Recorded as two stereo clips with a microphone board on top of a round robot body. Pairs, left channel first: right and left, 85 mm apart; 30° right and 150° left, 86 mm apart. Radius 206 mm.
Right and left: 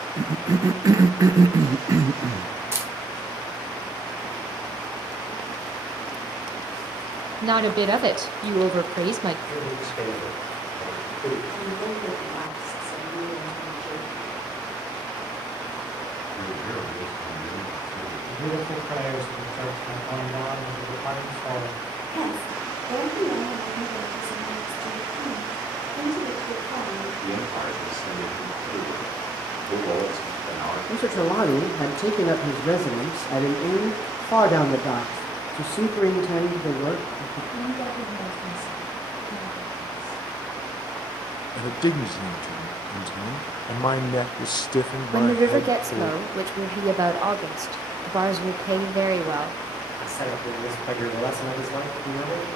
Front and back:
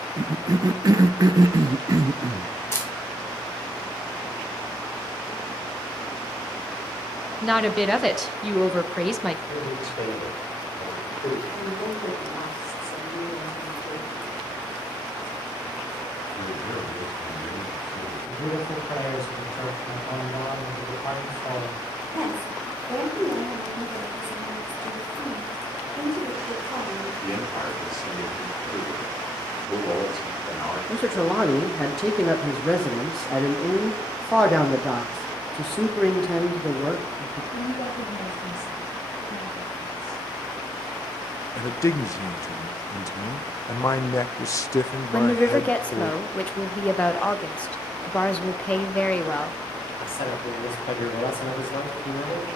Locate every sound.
0.2 s a cough: 120° left, 0.5 m
2.7 s a camera shutter: 30° left, 1.5 m
7.4 s a woman speaking: 60° left, 0.6 m
9.5 s a man speaking: 20° right, 4 m
11.5 s a woman speaking: 5° left, 4 m
16.4 s a man speaking: 45° right, 3 m
18.3 s a man speaking: 15° left, 2.5 m
22.1 s a woman speaking: 80° left, 5 m
27.2 s a man speaking: 55° left, 5 m
30.9 s a man speaking: 115° right, 1.0 m
37.5 s a woman speaking: 25° right, 2.5 m
41.5 s a man speaking: 75° right, 0.5 m
45.1 s a woman speaking: 45° left, 0.6 m
50.0 s a man speaking: 40° right, 1.7 m